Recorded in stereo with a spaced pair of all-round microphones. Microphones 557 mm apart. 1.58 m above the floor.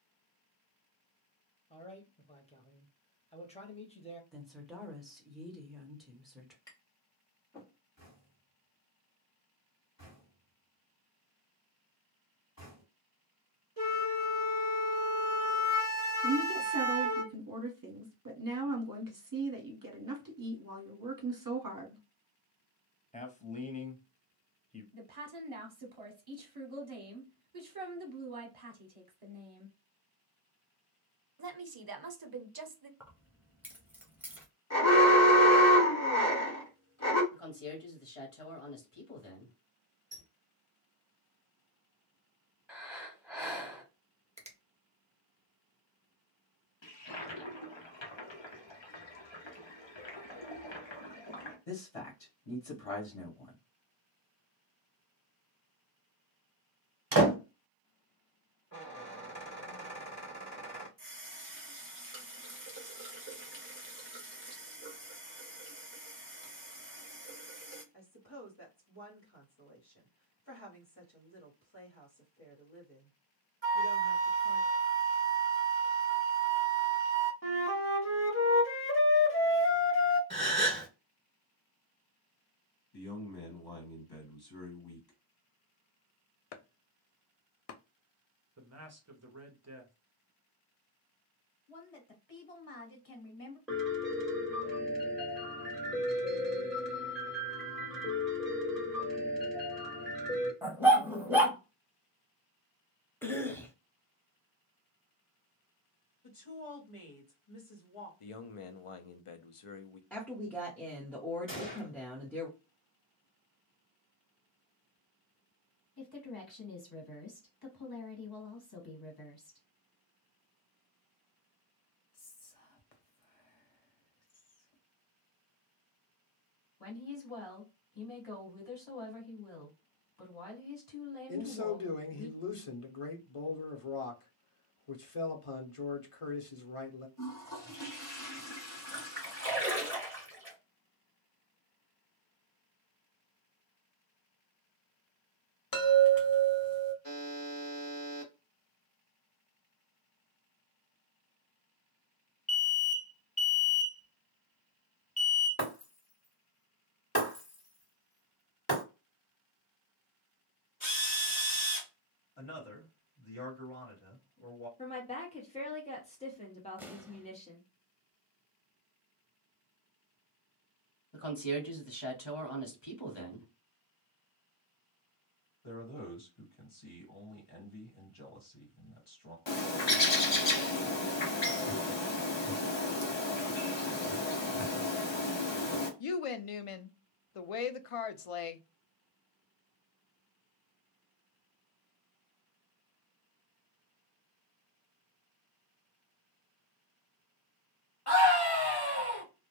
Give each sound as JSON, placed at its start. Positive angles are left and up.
{"t": 1.7, "sound": "a man speaking", "side_deg": 10, "distance_m": 0.6}
{"t": 4.3, "sound": "a woman speaking", "side_deg": 0, "distance_m": 1.0}
{"t": 6.7, "sound": "tapping", "side_deg": 5, "distance_m": 1.2}
{"t": 8.0, "sound": "knocking", "side_deg": 35, "distance_m": 1.5}
{"t": 13.8, "sound": "a flute", "side_deg": 35, "distance_m": 1.5}
{"t": 16.2, "sound": "a woman speaking", "side_deg": -35, "distance_m": 1.0}
{"t": 23.1, "sound": "a man speaking", "side_deg": 15, "distance_m": 0.6}
{"t": 24.9, "sound": "a woman speaking", "side_deg": -70, "distance_m": 0.7}
{"t": 31.4, "sound": "a woman speaking", "side_deg": -40, "distance_m": 0.6}
{"t": 33.0, "sound": "keys jangling", "side_deg": -5, "distance_m": 0.9}
{"t": 34.7, "sound": "an alarm", "side_deg": 30, "distance_m": 1.2}
{"t": 37.3, "sound": "a woman speaking", "side_deg": 65, "distance_m": 1.1}
{"t": 40.1, "sound": "a squeak", "side_deg": -25, "distance_m": 1.0}
{"t": 42.7, "sound": "breathing", "side_deg": -5, "distance_m": 1.5}
{"t": 44.4, "sound": "a finger snap", "side_deg": -10, "distance_m": 0.6}
{"t": 46.8, "sound": "a toilet flushing", "side_deg": 50, "distance_m": 0.8}
{"t": 51.7, "sound": "a man speaking", "side_deg": 75, "distance_m": 1.0}
{"t": 57.1, "sound": "a door slam", "side_deg": -35, "distance_m": 0.8}
{"t": 58.7, "sound": "a squeak", "side_deg": 30, "distance_m": 1.4}
{"t": 61.0, "sound": "a running tap", "side_deg": -20, "distance_m": 0.9}
{"t": 67.9, "sound": "a woman speaking", "side_deg": 50, "distance_m": 1.1}
{"t": 73.6, "sound": "a flute", "side_deg": -50, "distance_m": 0.6}
{"t": 77.4, "sound": "a flute", "side_deg": 25, "distance_m": 0.6}
{"t": 80.3, "sound": "a gasp", "side_deg": -20, "distance_m": 1.4}
{"t": 82.9, "sound": "a man speaking", "side_deg": 45, "distance_m": 1.5}
{"t": 86.5, "sound": "chopping", "side_deg": 75, "distance_m": 0.5}
{"t": 88.6, "sound": "a man speaking", "side_deg": -30, "distance_m": 0.6}
{"t": 91.7, "sound": "a woman speaking", "side_deg": 75, "distance_m": 1.0}
{"t": 93.7, "sound": "a piano", "side_deg": 0, "distance_m": 1.4}
{"t": 100.6, "sound": "a dog barking", "side_deg": -5, "distance_m": 1.0}
{"t": 103.2, "sound": "a cough", "side_deg": 5, "distance_m": 0.5}
{"t": 106.2, "sound": "a woman speaking", "side_deg": 65, "distance_m": 0.9}
{"t": 108.2, "sound": "a man speaking", "side_deg": 65, "distance_m": 0.6}
{"t": 110.1, "sound": "a woman speaking", "side_deg": 5, "distance_m": 0.8}
{"t": 111.5, "sound": "a gunshot", "side_deg": 20, "distance_m": 1.6}
{"t": 116.0, "sound": "a woman speaking", "side_deg": 40, "distance_m": 1.5}
{"t": 122.1, "sound": "whispering", "side_deg": 80, "distance_m": 0.9}
{"t": 126.8, "sound": "a woman speaking", "side_deg": 50, "distance_m": 1.4}
{"t": 131.3, "sound": "a man speaking", "side_deg": 65, "distance_m": 0.8}
{"t": 137.2, "sound": "a toilet flushing", "side_deg": 5, "distance_m": 1.8}
{"t": 138.9, "sound": "a splash", "side_deg": -20, "distance_m": 1.4}
{"t": 145.7, "sound": "a chime", "side_deg": 40, "distance_m": 0.6}
{"t": 147.0, "sound": "a buzzer", "side_deg": 25, "distance_m": 1.6}
{"t": 152.5, "sound": "an alarm", "side_deg": 25, "distance_m": 1.3}
{"t": 155.6, "sound": "breaking glass", "side_deg": 25, "distance_m": 1.6}
{"t": 160.8, "sound": "a drill", "side_deg": 15, "distance_m": 1.5}
{"t": 162.4, "sound": "a man speaking", "side_deg": 20, "distance_m": 1.2}
{"t": 164.8, "sound": "a woman speaking", "side_deg": 10, "distance_m": 0.8}
{"t": 166.8, "sound": "an explosion", "side_deg": -5, "distance_m": 0.5}
{"t": 171.1, "sound": "a woman speaking", "side_deg": 50, "distance_m": 0.8}
{"t": 175.6, "sound": "a man speaking", "side_deg": 40, "distance_m": 1.4}
{"t": 179.5, "sound": "a bird", "side_deg": 50, "distance_m": 0.8}
{"t": 186.0, "sound": "a woman speaking", "side_deg": 70, "distance_m": 0.5}
{"t": 198.1, "sound": "a scream", "side_deg": 45, "distance_m": 1.2}